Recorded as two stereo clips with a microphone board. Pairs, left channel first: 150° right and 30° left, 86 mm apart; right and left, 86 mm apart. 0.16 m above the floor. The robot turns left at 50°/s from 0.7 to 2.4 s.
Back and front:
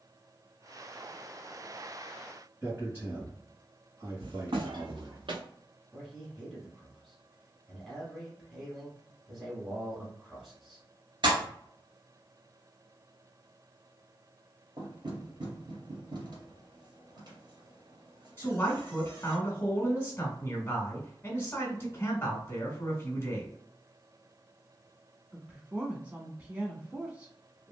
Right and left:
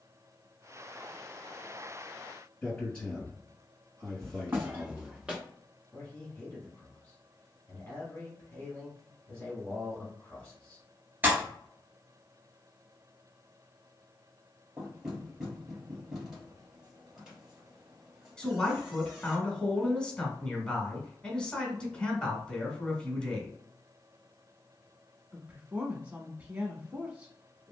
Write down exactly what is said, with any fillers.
Chapter ten. I Fight Calvary. For he hated the cross, and every paling is a wall of crosses. So Whitefoot found a hole in a stump nearby and decided to camp out there for a few days. A performance on the pianoforte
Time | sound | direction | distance
2.6 | a man speaking | 25° right | 1.9 m
4.2 | footsteps | 35° left | 0.7 m
5.9 | a man speaking | 50° right | 1.2 m
11.2 | a pop | 25° left | 1.1 m
14.8 | knocking | 5° left | 1.9 m
18.4 | a man speaking | 155° right | 1.1 m
25.3 | a woman speaking | 65° left | 1.1 m